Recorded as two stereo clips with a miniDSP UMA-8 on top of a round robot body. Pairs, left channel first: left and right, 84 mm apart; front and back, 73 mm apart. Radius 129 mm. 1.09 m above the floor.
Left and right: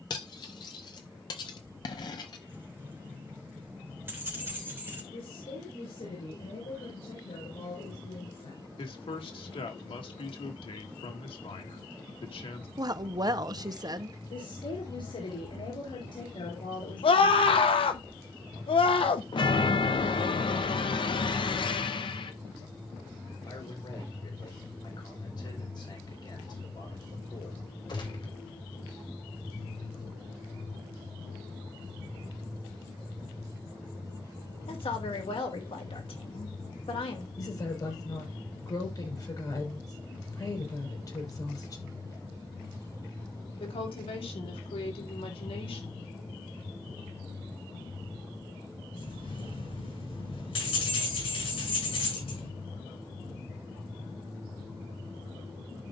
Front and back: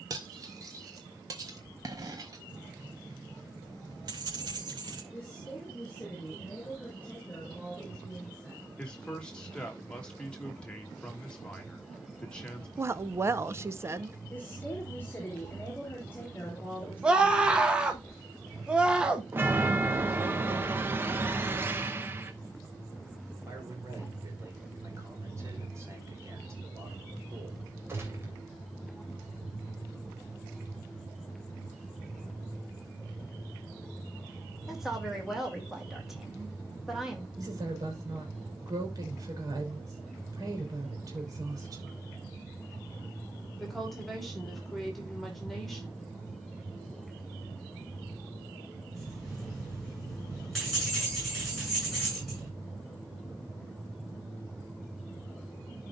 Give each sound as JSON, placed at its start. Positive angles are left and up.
{"t": 0.1, "sound": "cutlery clinking", "azimuth_deg": 130, "distance_m": 0.6}
{"t": 2.5, "sound": "keys jangling", "azimuth_deg": -155, "distance_m": 3.0}
{"t": 5.1, "sound": "a woman speaking", "azimuth_deg": 70, "distance_m": 5.0}
{"t": 8.8, "sound": "a man speaking", "azimuth_deg": 75, "distance_m": 2.5}
{"t": 12.8, "sound": "a woman speaking", "azimuth_deg": -130, "distance_m": 1.0}
{"t": 14.3, "sound": "a woman speaking", "azimuth_deg": 65, "distance_m": 4.0}
{"t": 17.0, "sound": "a scream", "azimuth_deg": 100, "distance_m": 1.2}
{"t": 19.3, "sound": "a chime", "azimuth_deg": 115, "distance_m": 0.9}
{"t": 23.4, "sound": "a man speaking", "azimuth_deg": 125, "distance_m": 4.5}
{"t": 27.9, "sound": "a gunshot", "azimuth_deg": 120, "distance_m": 3.0}
{"t": 34.7, "sound": "a woman speaking", "azimuth_deg": 95, "distance_m": 3.0}
{"t": 37.4, "sound": "a woman speaking", "azimuth_deg": 135, "distance_m": 4.5}
{"t": 43.6, "sound": "a woman speaking", "azimuth_deg": 85, "distance_m": 3.0}
{"t": 48.9, "sound": "keys jangling", "azimuth_deg": 85, "distance_m": 9.0}